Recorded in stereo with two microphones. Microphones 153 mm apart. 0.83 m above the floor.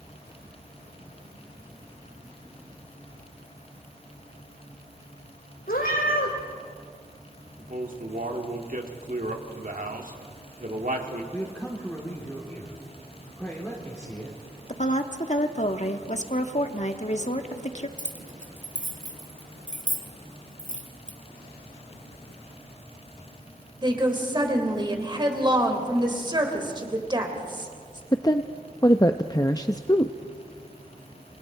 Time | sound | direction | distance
5.7 | a cat meowing | 65° left (ahead or behind) | 3 m
7.6 | a man speaking | 60° right (ahead or behind) | 2.0 m
11.3 | a man speaking | 10° left (ahead or behind) | 3 m
14.7 | a woman speaking | 45° left (ahead or behind) | 1.3 m
18.0 | keys jangling | 50° left (ahead or behind) | 1.7 m
23.8 | a woman speaking | 30° right (ahead or behind) | 3 m
28.1 | a woman speaking | 25° left (ahead or behind) | 0.5 m